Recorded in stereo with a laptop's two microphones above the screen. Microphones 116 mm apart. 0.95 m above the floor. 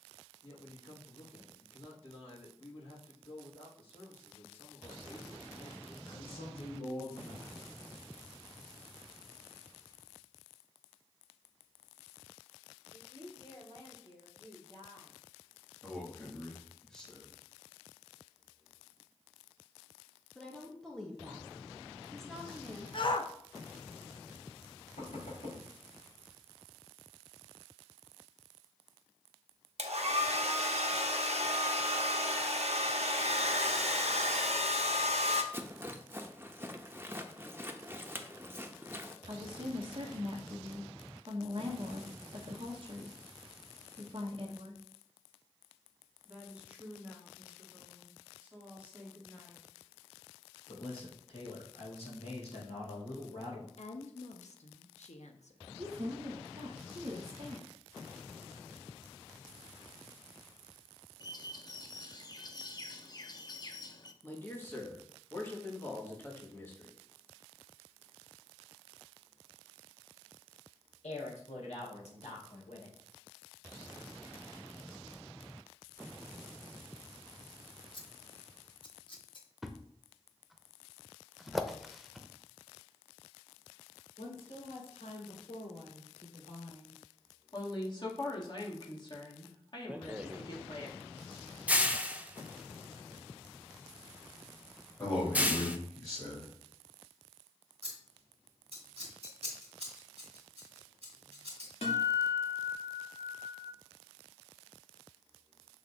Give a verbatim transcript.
Yet when you come to look at it, you cannot deny that we would have to go without the services of some of our favorite. And something more than that. If you dare land here, you die. Oh, Henry, he said. But I don't believe that. He's not a man. Ah! I was seeing a certain mark for you from the landlord of the upholstery, replied Edward. That is true now, Mister Bowman, so I'll say goodnight. But listen, Taylor, I was amazed and not a little rattled. And Mostyn, she answered. You can hear how clear it's there. My dear sir, worship involves a touch of mystery. Air exploded outwards and Doc went with it. One still has time before one to divine. Only, so far as I am concerned, I am okay. Ready with your plan. Hello, Henry, he said.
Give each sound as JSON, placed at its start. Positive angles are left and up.
{"t": 0.4, "sound": "a man speaking", "side_deg": 60, "distance_m": 3.5}
{"t": 6.0, "sound": "a man speaking", "side_deg": 65, "distance_m": 3.5}
{"t": 12.9, "sound": "a woman speaking", "side_deg": 40, "distance_m": 4.0}
{"t": 15.8, "sound": "a man speaking", "side_deg": 5, "distance_m": 1.7}
{"t": 20.4, "sound": "a woman speaking", "side_deg": 5, "distance_m": 0.9}
{"t": 22.9, "sound": "a shout", "side_deg": 45, "distance_m": 0.7}
{"t": 25.0, "sound": "knocking", "side_deg": 75, "distance_m": 4.0}
{"t": 29.8, "sound": "a hair dryer", "side_deg": -65, "distance_m": 0.9}
{"t": 35.5, "sound": "a rattle", "side_deg": -20, "distance_m": 0.7}
{"t": 39.3, "sound": "a woman speaking", "side_deg": -45, "distance_m": 1.0}
{"t": 46.2, "sound": "a woman speaking", "side_deg": -15, "distance_m": 2.0}
{"t": 50.7, "sound": "a man speaking", "side_deg": 75, "distance_m": 3.5}
{"t": 53.8, "sound": "a woman speaking", "side_deg": 75, "distance_m": 1.0}
{"t": 55.8, "sound": "a woman speaking", "side_deg": -60, "distance_m": 1.8}
{"t": 61.2, "sound": "a bird", "side_deg": 35, "distance_m": 0.7}
{"t": 64.2, "sound": "a man speaking", "side_deg": 20, "distance_m": 1.3}
{"t": 71.0, "sound": "a man speaking", "side_deg": 80, "distance_m": 4.0}
{"t": 77.9, "sound": "scissors", "side_deg": 45, "distance_m": 1.3}
{"t": 79.6, "sound": "a thud", "side_deg": 0, "distance_m": 0.7}
{"t": 84.2, "sound": "a woman speaking", "side_deg": 75, "distance_m": 3.5}
{"t": 87.5, "sound": "a woman speaking", "side_deg": 40, "distance_m": 2.0}
{"t": 89.9, "sound": "a rattle", "side_deg": -10, "distance_m": 0.5}
{"t": 95.0, "sound": "a man speaking", "side_deg": 25, "distance_m": 3.5}
{"t": 97.8, "sound": "scissors", "side_deg": -60, "distance_m": 2.5}
{"t": 101.8, "sound": "a guitar", "side_deg": 65, "distance_m": 2.0}